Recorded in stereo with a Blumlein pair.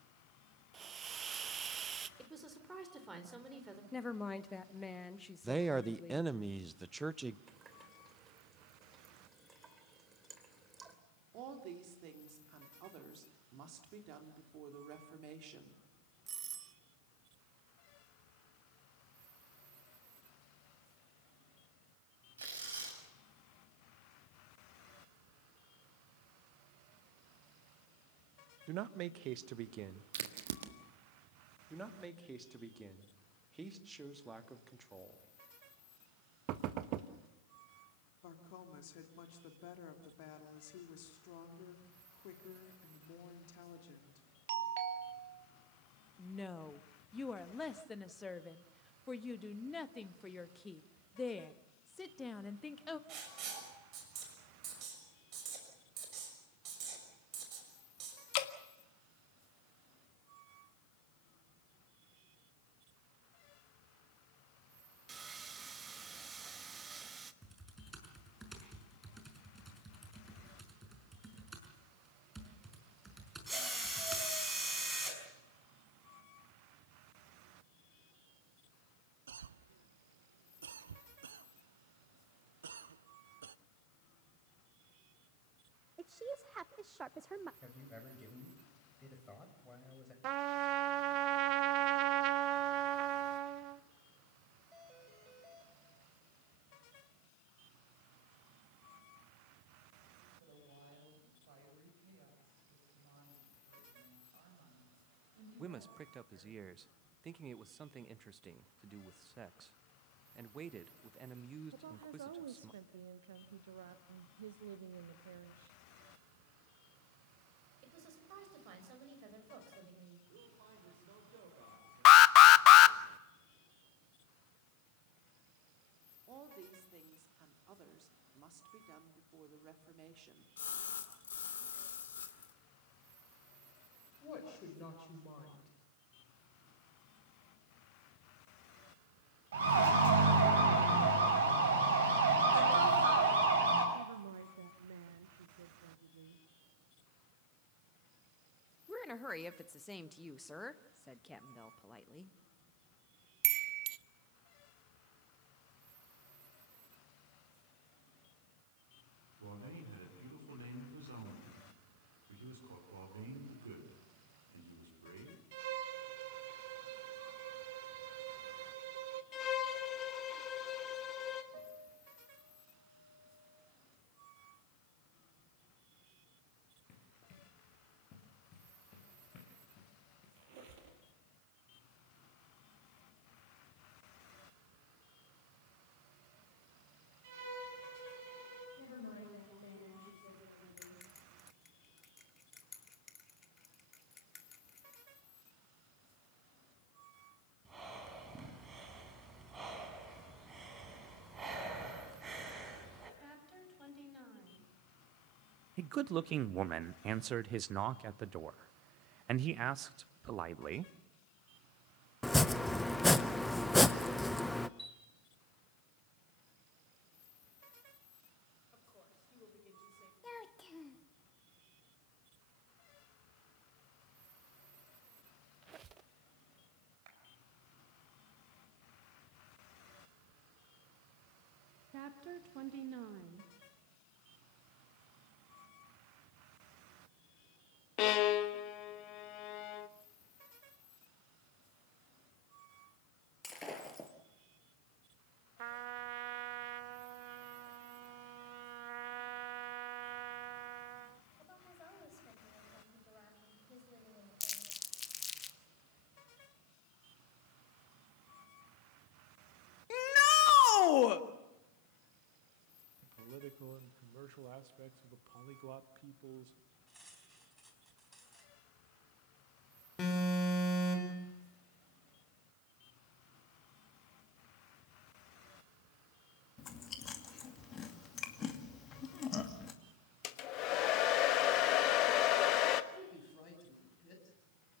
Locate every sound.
0.7 s a hiss: 25° right, 0.9 m
2.2 s a woman speaking: 10° right, 4 m
3.9 s a woman speaking: 10° left, 1.3 m
5.4 s a man speaking: 10° right, 0.8 m
7.5 s a running tap: 20° right, 3 m
11.3 s a woman speaking: 40° right, 3.5 m
16.3 s a doorbell: 25° right, 1.4 m
22.4 s tearing paper: 70° right, 7.5 m
28.7 s a man speaking: 40° right, 1.1 m
30.1 s a crack: 55° right, 1.5 m
31.7 s a man speaking: 15° right, 2 m
36.5 s knocking: 40° right, 1.3 m
38.2 s a woman speaking: 50° left, 3 m
44.5 s a doorbell: 55° right, 1.6 m
46.2 s a woman speaking: 10° left, 1.2 m
53.1 s writing: 35° right, 6.5 m
58.3 s dripping: 45° left, 1.5 m
65.1 s sawing: 20° right, 1.3 m
67.4 s typing on a keyboard: 10° right, 5.5 m
73.5 s a drill: 5° right, 6 m
79.3 s a cough: 65° right, 0.6 m
86.0 s a woman speaking: 15° right, 0.5 m
87.6 s a man speaking: 10° left, 5 m
90.2 s a trumpet: 40° right, 0.7 m
94.7 s a doorbell: straight ahead, 7.5 m
100.4 s a woman speaking: 55° right, 8 m
105.6 s a man speaking: 25° right, 0.9 m
111.7 s a woman speaking: 60° right, 0.9 m
117.8 s a woman speaking: 45° right, 5 m
120.3 s a man speaking: 55° right, 4 m
122.0 s an alarm: 35° left, 0.7 m
126.3 s a woman speaking: 35° right, 2.5 m
130.6 s a splash: 65° left, 1.9 m
134.2 s a woman speaking: 35° left, 5 m
139.5 s a siren: 65° right, 5.5 m
143.9 s a woman speaking: 65° right, 1.1 m
148.9 s a woman speaking: 5° left, 1.2 m
153.4 s a chime: 40° right, 0.5 m
159.4 s a man speaking: 70° right, 4.5 m
165.5 s a violin: 50° right, 1.2 m
169.3 s a violin: 30° left, 2.5 m
171.5 s a piano: 50° right, 5.5 m
176.9 s running footsteps: 35° left, 8 m
180.4 s a squeak: 50° right, 4.5 m
187.2 s a violin: 55° right, 8 m
188.8 s a woman speaking: 70° left, 6.5 m
190.8 s a bell: 20° left, 2 m
197.7 s breathing: 20° right, 4 m
203.2 s a woman speaking: straight ahead, 7.5 m
205.8 s a man speaking: 35° right, 0.8 m
212.2 s chopping: 5° left, 0.8 m
214.8 s a chime: 5° left, 7 m
218.7 s a woman speaking: 20° left, 7 m
220.2 s a child speaking: 10° left, 1.3 m
225.6 s a squeak: 25° right, 0.5 m
227.1 s a clap: 50° right, 4.5 m
231.9 s a woman speaking: 45° right, 1.5 m
238.0 s a violin: 40° left, 1.1 m
243.4 s breaking glass: 5° left, 3.5 m
245.6 s a trumpet: 45° right, 0.6 m
251.4 s a woman speaking: 20° left, 8 m
254.4 s crumpling: 15° left, 1.2 m
259.9 s a shout: 45° left, 1.7 m
263.0 s a man speaking: 50° right, 1.4 m
266.9 s cutlery clinking: 5° right, 4.5 m
270.0 s an alarm: 25° left, 4.5 m
276.6 s chewing: 25° left, 2.5 m
280.2 s a hair dryer: 40° left, 1.3 m
282.9 s a woman speaking: 35° left, 9 m